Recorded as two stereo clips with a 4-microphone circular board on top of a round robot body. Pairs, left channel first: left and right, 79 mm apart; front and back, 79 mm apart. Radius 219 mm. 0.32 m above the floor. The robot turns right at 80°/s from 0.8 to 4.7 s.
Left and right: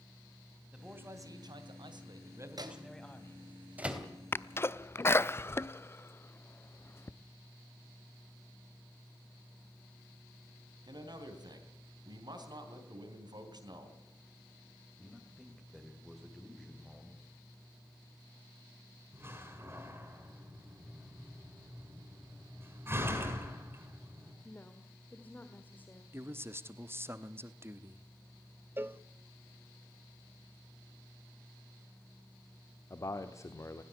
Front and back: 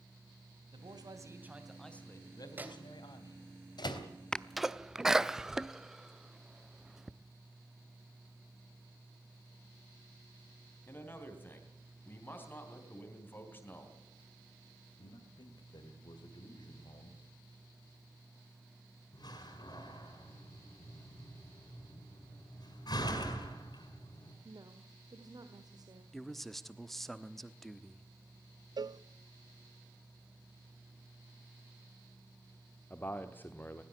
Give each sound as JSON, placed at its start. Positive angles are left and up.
{"t": 0.7, "sound": "a man speaking", "azimuth_deg": -165, "distance_m": 3.0}
{"t": 2.6, "sound": "a microwave", "azimuth_deg": -115, "distance_m": 3.0}
{"t": 4.3, "sound": "a sneeze", "azimuth_deg": 70, "distance_m": 1.0}
{"t": 10.9, "sound": "a man speaking", "azimuth_deg": -65, "distance_m": 3.5}
{"t": 15.0, "sound": "a man speaking", "azimuth_deg": 5, "distance_m": 3.5}
{"t": 19.1, "sound": "a door slam", "azimuth_deg": -30, "distance_m": 4.5}
{"t": 24.4, "sound": "a woman speaking", "azimuth_deg": 155, "distance_m": 1.6}
{"t": 26.1, "sound": "a man speaking", "azimuth_deg": -85, "distance_m": 1.5}
{"t": 28.8, "sound": "a cowbell", "azimuth_deg": -150, "distance_m": 0.5}
{"t": 32.9, "sound": "a man speaking", "azimuth_deg": 55, "distance_m": 1.4}